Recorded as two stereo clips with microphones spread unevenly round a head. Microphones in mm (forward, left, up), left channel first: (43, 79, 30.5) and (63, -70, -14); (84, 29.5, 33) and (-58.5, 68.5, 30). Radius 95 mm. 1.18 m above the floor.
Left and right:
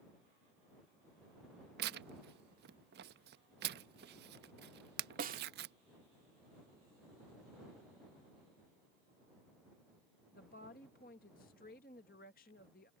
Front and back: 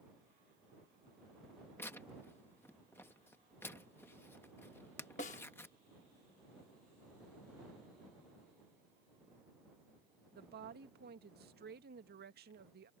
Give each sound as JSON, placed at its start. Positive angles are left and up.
{"t": 1.8, "sound": "tearing paper", "azimuth_deg": -90}
{"t": 5.2, "sound": "a snare drum", "azimuth_deg": -50}
{"t": 10.3, "sound": "a woman speaking", "azimuth_deg": 150}